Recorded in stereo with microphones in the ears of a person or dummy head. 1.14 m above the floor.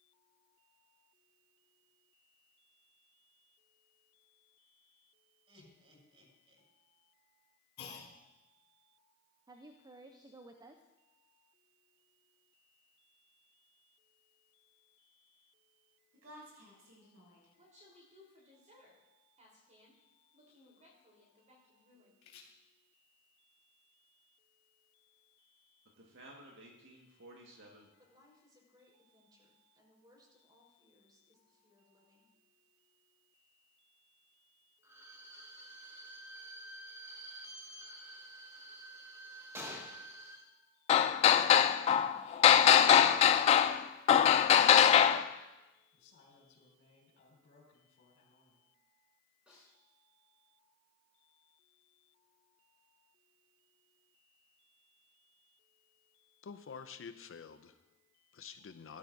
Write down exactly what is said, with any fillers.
Have you courage to go with us? The glass cat seemed annoyed. What shall we do for dessert? Asked Dan, looking regretfully at the wreck and ruin. But the famine of eighteen forty-seven. But life is a great adventure, and the worst of all fears is the fear of living. The silence remained unbroken for an hour. So far she had failed, but she did not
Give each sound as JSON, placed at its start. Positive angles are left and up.
{"t": 5.5, "sound": "laughter", "side_deg": -30, "distance_m": 6.5}
{"t": 7.8, "sound": "a clunk", "side_deg": 60, "distance_m": 2.5}
{"t": 9.5, "sound": "a woman speaking", "side_deg": -25, "distance_m": 0.5}
{"t": 16.1, "sound": "a woman speaking", "side_deg": -85, "distance_m": 6.5}
{"t": 17.6, "sound": "a woman speaking", "side_deg": -40, "distance_m": 3.5}
{"t": 22.2, "sound": "chopping", "side_deg": 70, "distance_m": 2.0}
{"t": 25.9, "sound": "a man speaking", "side_deg": -65, "distance_m": 1.5}
{"t": 28.0, "sound": "a woman speaking", "side_deg": -20, "distance_m": 4.0}
{"t": 34.8, "sound": "a violin", "side_deg": -20, "distance_m": 1.3}
{"t": 39.5, "sound": "a gunshot", "side_deg": -15, "distance_m": 1.0}
{"t": 40.9, "sound": "hammering", "side_deg": 40, "distance_m": 0.7}
{"t": 45.9, "sound": "a woman speaking", "side_deg": 80, "distance_m": 4.0}
{"t": 49.5, "sound": "a snare drum", "side_deg": -10, "distance_m": 5.5}
{"t": 56.4, "sound": "a man speaking", "side_deg": 65, "distance_m": 0.7}